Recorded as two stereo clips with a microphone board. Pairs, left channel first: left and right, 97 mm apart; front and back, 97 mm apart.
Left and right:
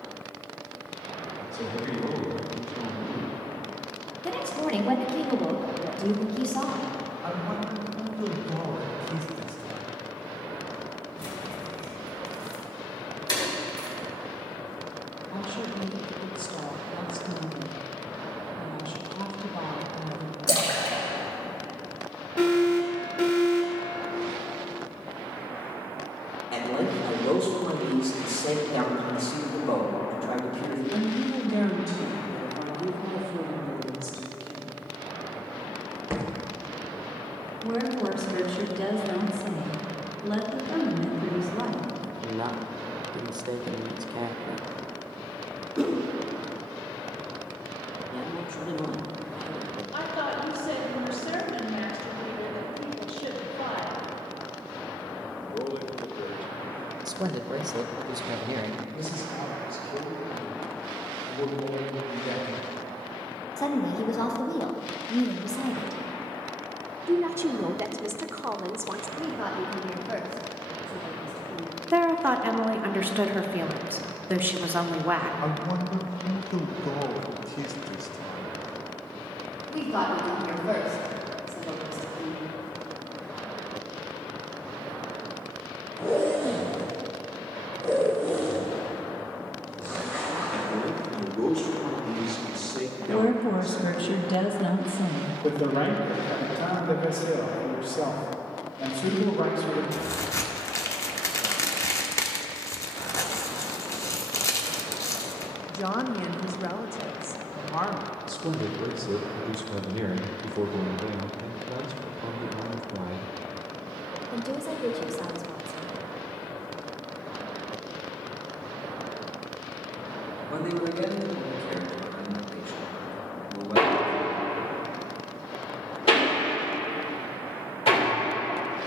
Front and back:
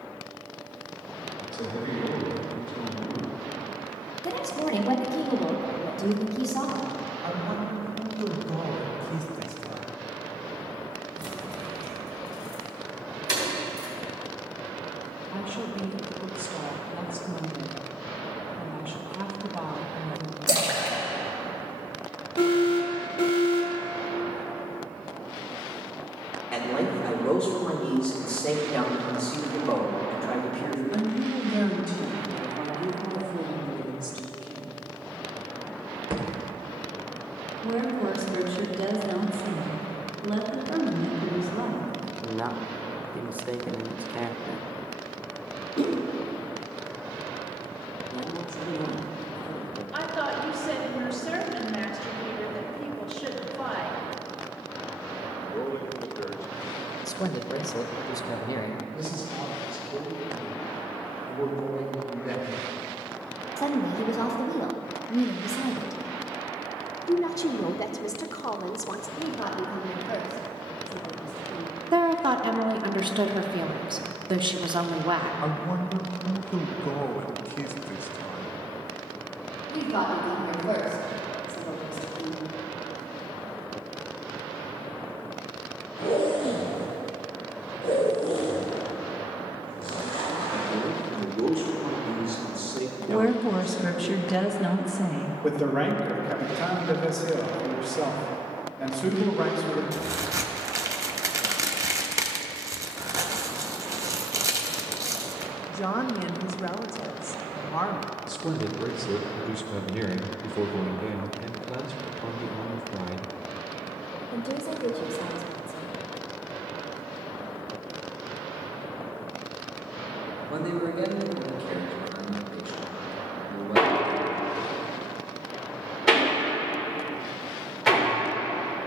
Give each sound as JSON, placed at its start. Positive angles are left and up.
{"t": 1.4, "sound": "a man speaking", "azimuth_deg": 35, "distance_m": 3.0}
{"t": 4.2, "sound": "a woman speaking", "azimuth_deg": 20, "distance_m": 1.1}
{"t": 7.2, "sound": "a man speaking", "azimuth_deg": -160, "distance_m": 1.8}
{"t": 11.2, "sound": "keys jangling", "azimuth_deg": 135, "distance_m": 3.0}
{"t": 15.3, "sound": "a woman speaking", "azimuth_deg": 110, "distance_m": 1.0}
{"t": 20.5, "sound": "a splash", "azimuth_deg": 130, "distance_m": 2.5}
{"t": 22.4, "sound": "an alarm", "azimuth_deg": 15, "distance_m": 1.5}
{"t": 26.5, "sound": "a man speaking", "azimuth_deg": 80, "distance_m": 2.0}
{"t": 30.9, "sound": "a woman speaking", "azimuth_deg": 140, "distance_m": 2.0}
{"t": 36.1, "sound": "a thud", "azimuth_deg": -150, "distance_m": 0.9}
{"t": 37.6, "sound": "a woman speaking", "azimuth_deg": 175, "distance_m": 1.7}
{"t": 42.0, "sound": "a man speaking", "azimuth_deg": -110, "distance_m": 0.5}
{"t": 45.8, "sound": "a whoosh", "azimuth_deg": 5, "distance_m": 2.5}
{"t": 48.1, "sound": "a man speaking", "azimuth_deg": 15, "distance_m": 1.0}
{"t": 49.9, "sound": "a woman speaking", "azimuth_deg": 90, "distance_m": 1.7}
{"t": 55.5, "sound": "a man speaking", "azimuth_deg": 60, "distance_m": 0.7}
{"t": 57.0, "sound": "a man speaking", "azimuth_deg": -45, "distance_m": 0.6}
{"t": 58.9, "sound": "a man speaking", "azimuth_deg": 100, "distance_m": 2.5}
{"t": 63.6, "sound": "a woman speaking", "azimuth_deg": 50, "distance_m": 0.8}
{"t": 67.1, "sound": "a woman speaking", "azimuth_deg": -35, "distance_m": 0.5}
{"t": 69.2, "sound": "a woman speaking", "azimuth_deg": 15, "distance_m": 0.7}
{"t": 71.9, "sound": "a woman speaking", "azimuth_deg": -155, "distance_m": 0.6}
{"t": 75.4, "sound": "a man speaking", "azimuth_deg": 60, "distance_m": 0.6}
{"t": 79.7, "sound": "a woman speaking", "azimuth_deg": 35, "distance_m": 2.5}
{"t": 86.0, "sound": "a zipper", "azimuth_deg": 25, "distance_m": 3.0}
{"t": 90.5, "sound": "a man speaking", "azimuth_deg": 175, "distance_m": 1.6}
{"t": 93.1, "sound": "a woman speaking", "azimuth_deg": 90, "distance_m": 0.9}
{"t": 95.4, "sound": "a man speaking", "azimuth_deg": 90, "distance_m": 1.5}
{"t": 99.9, "sound": "a crack", "azimuth_deg": 135, "distance_m": 0.6}
{"t": 105.7, "sound": "a woman speaking", "azimuth_deg": 45, "distance_m": 0.6}
{"t": 108.3, "sound": "a man speaking", "azimuth_deg": -105, "distance_m": 0.5}
{"t": 114.3, "sound": "a woman speaking", "azimuth_deg": 5, "distance_m": 1.0}
{"t": 120.5, "sound": "a man speaking", "azimuth_deg": 160, "distance_m": 1.4}
{"t": 123.8, "sound": "hammering", "azimuth_deg": 90, "distance_m": 2.5}